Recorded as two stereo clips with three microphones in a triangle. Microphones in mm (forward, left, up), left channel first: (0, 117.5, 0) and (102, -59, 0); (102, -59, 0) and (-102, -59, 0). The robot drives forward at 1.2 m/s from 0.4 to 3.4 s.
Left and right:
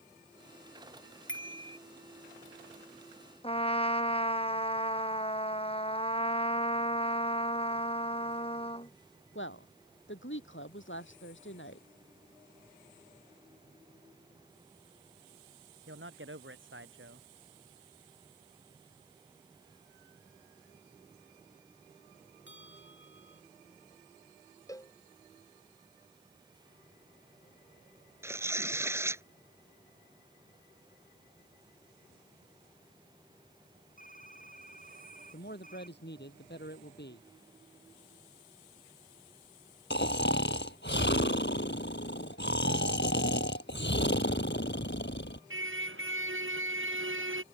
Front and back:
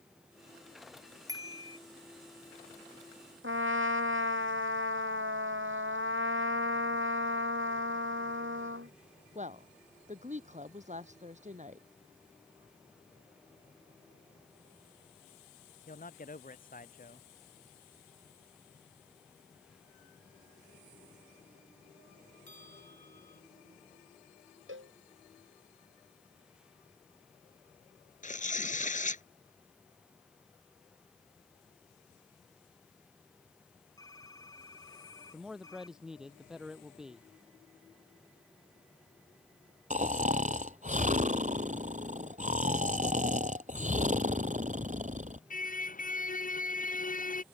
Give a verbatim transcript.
Well, the Glee Club was last Thursday night. You'll not get over it, Sideshow. The more the bread is kneaded, the better it will be.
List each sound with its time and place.
1.3 s a bicycle bell: 105° left; by 1.8 s 110° left
3.4 s a trumpet: straight behind
9.3 s a woman speaking: 130° left
15.9 s a man speaking: 45° right
22.5 s a bell: 145° left
24.7 s a cowbell: 165° right
28.2 s tearing paper: 10° left
34.0 s typing on a keyboard: 70° left
35.3 s a man speaking: 95° left
39.9 s snoring: 135° left
45.5 s a car horn: 50° right